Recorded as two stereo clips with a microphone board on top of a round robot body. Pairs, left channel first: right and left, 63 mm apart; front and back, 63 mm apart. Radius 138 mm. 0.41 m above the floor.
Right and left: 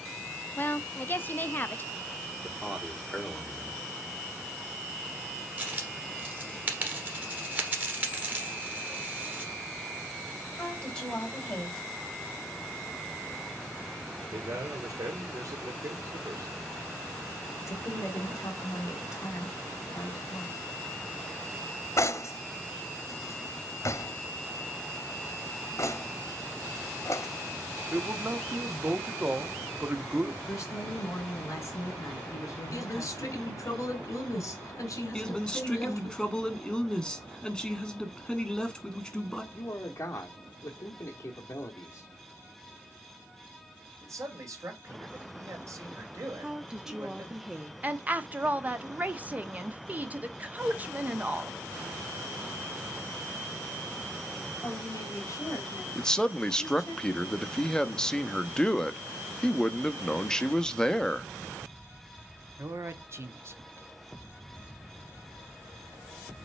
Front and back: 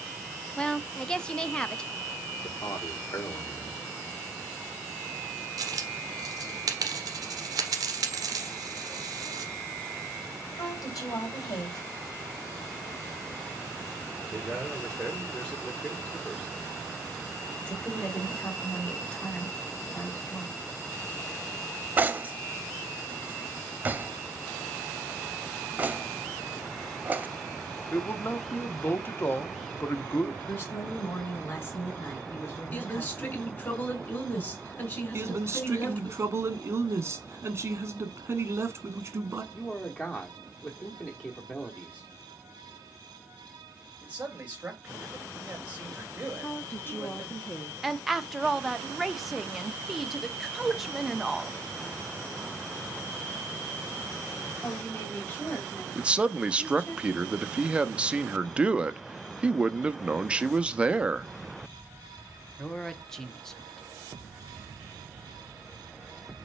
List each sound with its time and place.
0.6 s a woman speaking: 65° right, 0.9 m
2.4 s a man speaking: straight ahead, 2.5 m
5.6 s a dropped coin: 150° left, 1.5 m
10.6 s a woman speaking: 20° right, 4 m
14.1 s a man speaking: 85° left, 2.5 m
17.6 s a woman speaking: 60° right, 2.5 m
22.0 s cutlery clinking: 120° right, 1.0 m
27.9 s a man speaking: 40° left, 1.2 m
30.5 s a woman speaking: 55° right, 3.5 m
32.7 s a man speaking: 60° right, 3 m
35.1 s a man speaking: 170° right, 1.7 m
39.5 s a man speaking: 65° right, 1.3 m
44.0 s a man speaking: 115° left, 3 m
46.4 s a woman speaking: 15° left, 1.1 m
47.8 s a woman speaking: 95° left, 1.1 m
54.6 s a woman speaking: 60° right, 3.5 m
56.0 s a man speaking: 150° right, 0.8 m
62.6 s a man speaking: 80° left, 1.3 m